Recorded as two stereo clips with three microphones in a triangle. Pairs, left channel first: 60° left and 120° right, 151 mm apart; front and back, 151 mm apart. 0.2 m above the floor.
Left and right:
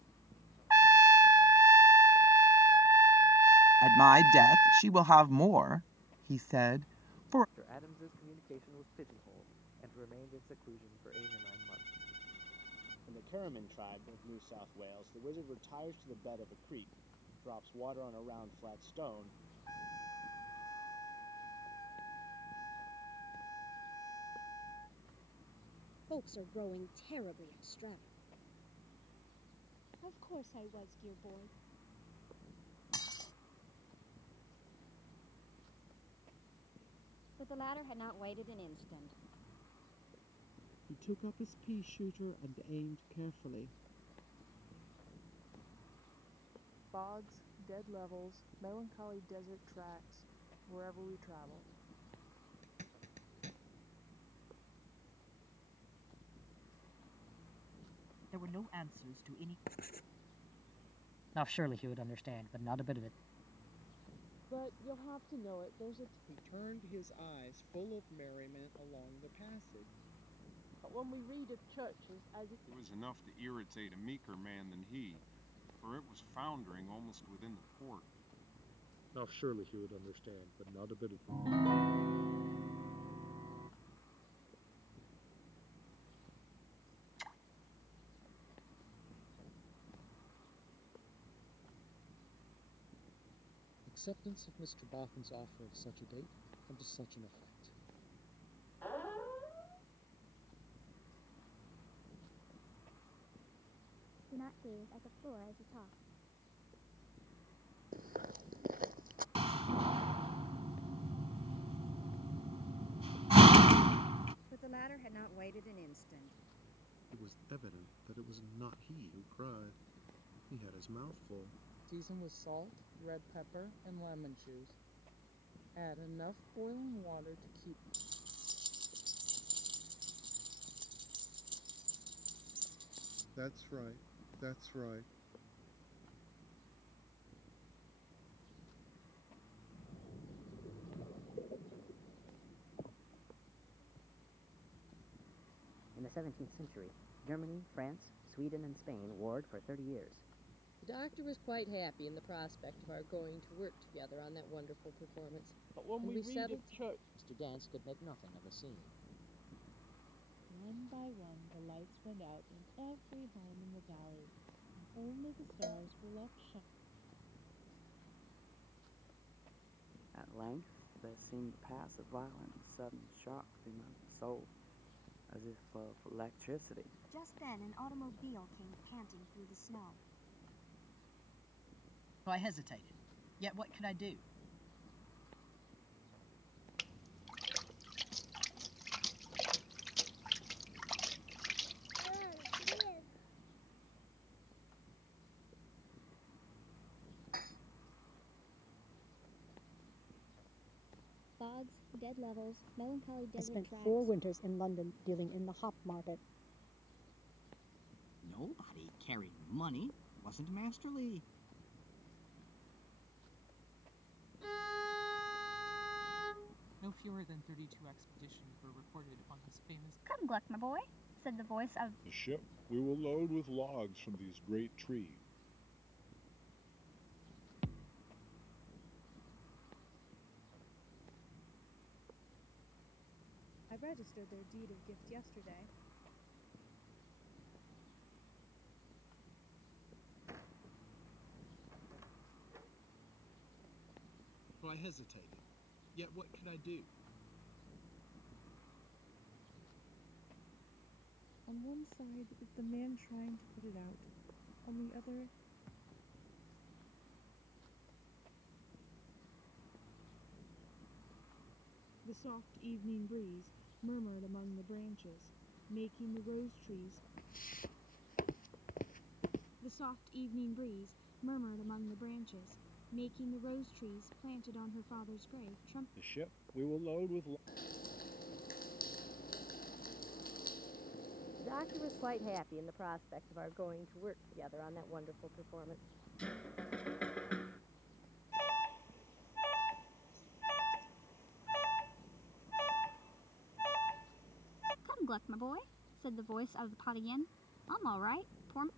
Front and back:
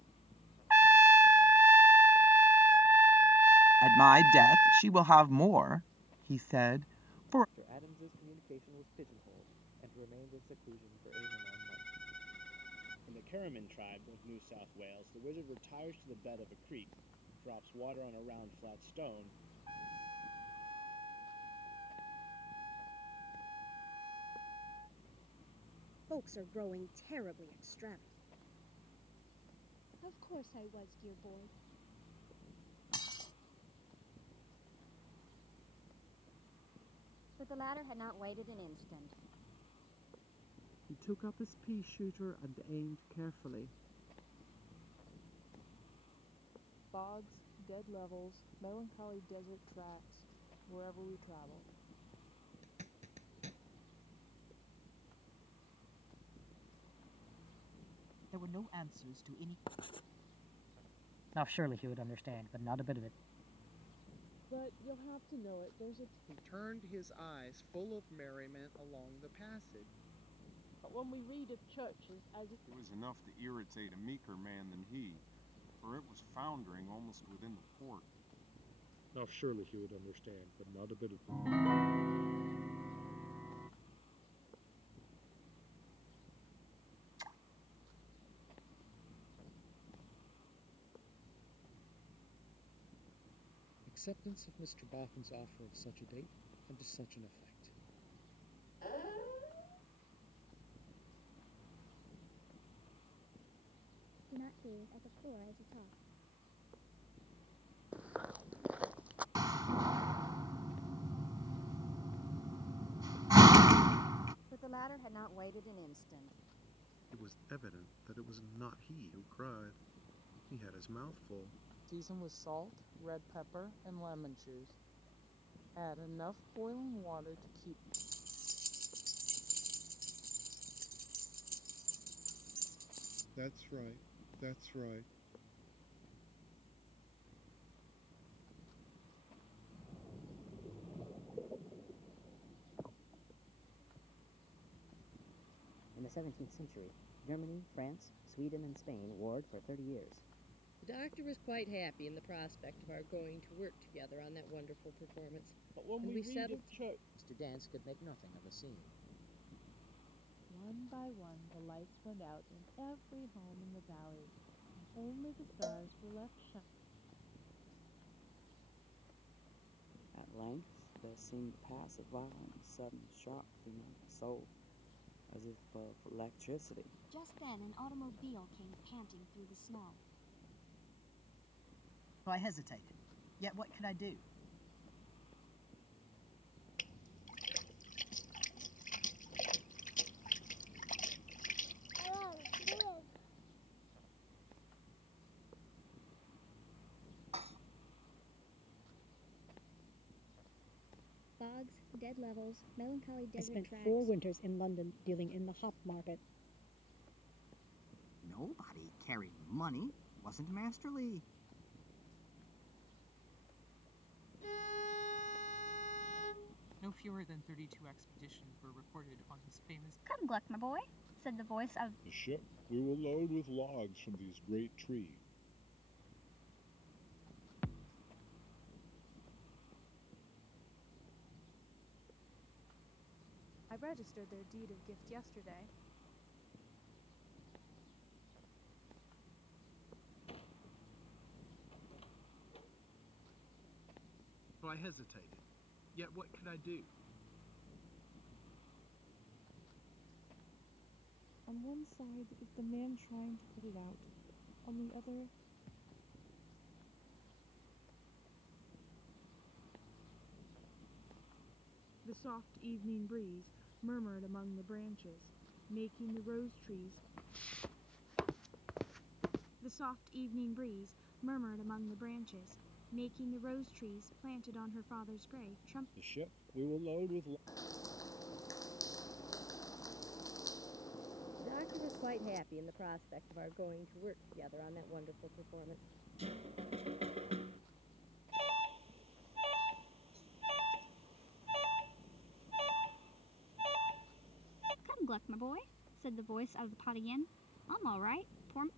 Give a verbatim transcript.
At my death she will have more, he said, for Mister Adams's communication was pigeonholed and remained in seclusion for eight or nine months. In the Curraman tribe of New South Wales, the wizard retires to the bed of a creek, drops water on a round flat stone, Folks are growing terribly abstract. Of course I was, dear boy. But the latter had not waited an instant. He took up his pea shooter and aimed carefully. Bogs, dead levels, melancholy desert tracks, wherever we traveled. There were no answers to any... Now surely he would understand, but not a bit of it. But you'll have to know it. There's a... He turned his eyes full of merriment along the passage. But when we read of churches as if... It was enough to irritate a meeker man than he, for it was foundering almost within the port. Now surely he would understand, but not a bit of it. Acceptance of Mister Boffin's offer of such a date and to such an effect. Do not gaze at the floor as you talk. But the latter had not waited an instant. It was evident that it was not he who cried. He had his mouth full. Season with salt, red pepper, and lemon juice. Add enough boiling water to keep... That's right. That's right. In the seventeenth century, Germany, France, Sweden, and Spain warred for thirty years. The doctor was quite happy in the prospect of our going to work together on that wonderful performance. But when we, we settled church, Mister Dance could make nothing of the scene. One by one, the lights went out in every home in the valley, and only the stars were left shining. At length, there seemed to pass a violent and sudden shock through my soul, as if of electricity. Just then, an automobile came panting through the snow. So I hesitated. Yet what could I do? Bogs, dead levels, melancholy desert tracks. I spent tracks. four winters in London dealing in the hop market. Nobody carried money. Wasn't masterly. No fewer than thirty-two expeditions were recorded on this famous... Come, Gluck, my boy, said the voice of... The ship we will load with logs from these great trees. I registered their deed of gift yesterday. So I hesitated. Yet what could I do? On one side is the man trying to put it out. On the other... The soft evening breeze murmured among the branches, making the rose trees... The soft evening breeze murmured among the branches, making the rose trees planted on her father's grave trump. The ship we will load with... The doctor was quite happy in the prospect of our going to work together on that wonderful performance. Come, Gluck, my boy, said the voice of the Pottyen. I'm all right. Poor...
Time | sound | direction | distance
0.7 | a trumpet | 135° right | ?
3.8 | a woman speaking | 140° right | ?
7.5 | a man speaking | 145° left | ?
11.1 | a violin | 85° right | ?
13.1 | a man speaking | straight behind | ?
19.7 | a trumpet | 125° left | ?
26.1 | a woman speaking | 110° left | ?
30.0 | a woman speaking | 25° left | ?
32.9 | dishes clattering | 25° left | ?
37.4 | a woman speaking | 115° left | ?
40.9 | a woman speaking | 70° left | ?
46.9 | a woman speaking | 50° right | ?
52.6 | a zipper | 150° right | ?
58.3 | a man speaking | straight behind | ?
59.7 | writing | 55° left | ?
61.4 | a man speaking | 130° left | ?
64.5 | a woman speaking | straight ahead | ?
66.3 | a woman speaking | 90° left | ?
70.8 | a woman speaking | 55° right | ?
72.7 | a man speaking | 155° left | ?
79.1 | a man speaking | 165° right | ?
81.3 | a piano | 110° right | ?
87.2 | a splash | 150° left | ?
93.9 | a man speaking | 5° left | ?
98.8 | a squeak | 20° right | ?
104.3 | a woman speaking | 160° left | ?
107.9 | chewing | 100° right | ?
109.3 | a door slam | 130° right | ?
114.5 | a woman speaking | 65° left | ?
117.1 | a man speaking | 80° right | ?
121.9 | a woman speaking | 115° right | ?
127.9 | keys jangling | 175° right | ?
133.4 | a man speaking | 175° left | ?
139.7 | a splash | 90° left | ?
146.0 | a man speaking | 40° right | ?
150.8 | a woman speaking | straight ahead | ?
155.8 | a woman speaking | 160° left | ?
157.2 | a man speaking | 5° left | ?
160.5 | a woman speaking | 75° right | ?
165.6 | a cowbell | 115° right | ?
170.1 | a man speaking | 40° right | ?
177.1 | a woman speaking | straight ahead | ?
182.3 | a man speaking | 45° right | ?
186.8 | a splash | 30° right | ?
191.9 | a child speaking | 60° left | ?
197.3 | dishes clattering | 135° right | ?
201.4 | a woman speaking | 170° right | ?
203.4 | a woman speaking | 5° right | ?
208.2 | a man speaking | 60° left | ?
214.4 | a violin | 35° right | ?
216.8 | a woman speaking | 95° right | ?
220.1 | a woman speaking | 75° right | ?
222.1 | a man speaking | 25° right | ?
227.6 | a thud | 75° right | ?
233.7 | a woman speaking | 90° left | ?
240.3 | a sliding door | 50° right | ?
244.6 | a man speaking | 75° left | ?
251.5 | a woman speaking | 45° left | ?
255.7 | a thud | 25° right | ?
262.1 | a woman speaking | 80° left | ?
267.2 | footsteps | 80° left | ?
269.6 | a woman speaking | 95° left | ?
276.0 | a man speaking | 140° left | ?
277.5 | dripping | 70° left | ?
281.4 | a woman speaking | 160° left | ?
286.2 | knocking | 140° left | ?
288.3 | an alarm | 135° left | ?
294.9 | a woman speaking | 15° left | ?